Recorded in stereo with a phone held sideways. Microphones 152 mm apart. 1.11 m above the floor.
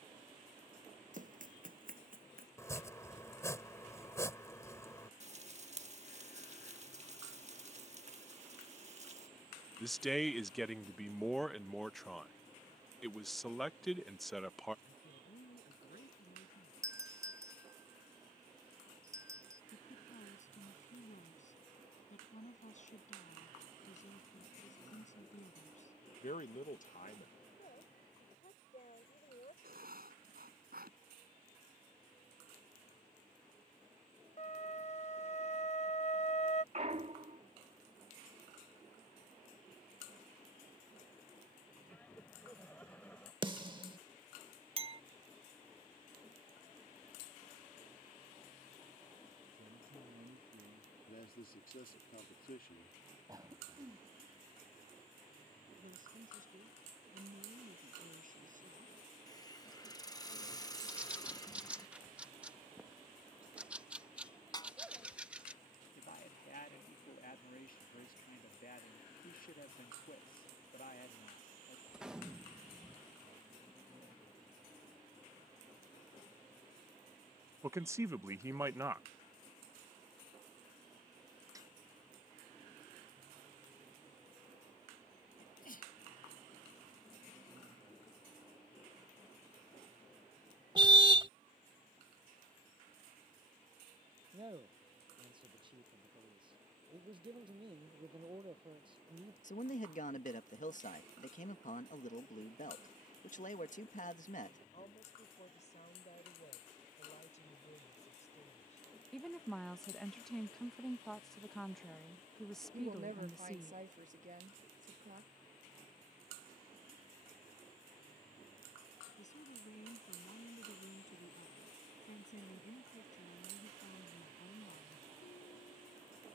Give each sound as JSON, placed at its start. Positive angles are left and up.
{"t": 1.1, "sound": "running footsteps", "side_deg": -60}
{"t": 2.6, "sound": "chopping", "side_deg": 20}
{"t": 5.2, "sound": "frying", "side_deg": -50}
{"t": 9.8, "sound": "a man speaking", "side_deg": 0}
{"t": 14.8, "sound": "a man speaking", "side_deg": 90}
{"t": 16.8, "sound": "a doorbell", "side_deg": -20}
{"t": 19.7, "sound": "a woman speaking", "side_deg": 55}
{"t": 26.2, "sound": "a man speaking", "side_deg": 60}
{"t": 27.6, "sound": "a woman speaking", "side_deg": 55}
{"t": 29.6, "sound": "writing", "side_deg": -80}
{"t": 34.4, "sound": "a flute", "side_deg": 50}
{"t": 36.7, "sound": "a clunk", "side_deg": -50}
{"t": 41.9, "sound": "laughter", "side_deg": 10}
{"t": 43.4, "sound": "a snare drum", "side_deg": -35}
{"t": 44.8, "sound": "a clink", "side_deg": -40}
{"t": 49.5, "sound": "a man speaking", "side_deg": -75}
{"t": 51.1, "sound": "a man speaking", "side_deg": 70}
{"t": 53.3, "sound": "a cough", "side_deg": -25}
{"t": 55.8, "sound": "a woman speaking", "side_deg": -60}
{"t": 59.3, "sound": "a hiss", "side_deg": 25}
{"t": 60.9, "sound": "a bird", "side_deg": -10}
{"t": 64.5, "sound": "a snare drum", "side_deg": 25}
{"t": 66.0, "sound": "a man speaking", "side_deg": 70}
{"t": 71.9, "sound": "a gunshot", "side_deg": -5}
{"t": 77.6, "sound": "a man speaking", "side_deg": -20}
{"t": 81.5, "sound": "a snare drum", "side_deg": -20}
{"t": 85.4, "sound": "a sneeze", "side_deg": 70}
{"t": 90.8, "sound": "a car horn", "side_deg": -35}
{"t": 94.3, "sound": "a man speaking", "side_deg": -30}
{"t": 99.4, "sound": "a man speaking", "side_deg": 60}
{"t": 104.7, "sound": "a woman speaking", "side_deg": 50}
{"t": 109.1, "sound": "a woman speaking", "side_deg": 5}
{"t": 112.7, "sound": "a woman speaking", "side_deg": -60}
{"t": 119.2, "sound": "a woman speaking", "side_deg": 55}
{"t": 125.2, "sound": "a ringtone", "side_deg": 60}